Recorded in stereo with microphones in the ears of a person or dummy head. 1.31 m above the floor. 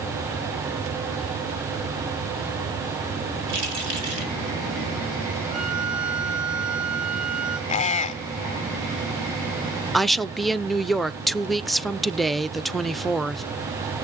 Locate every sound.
3.5 s keys jangling: 70° right (ahead or behind), 2.5 m
5.5 s a violin: 30° right (ahead or behind), 1.3 m
7.7 s a squeak: 35° left (ahead or behind), 0.6 m
9.9 s a woman speaking: centre (ahead or behind), 0.5 m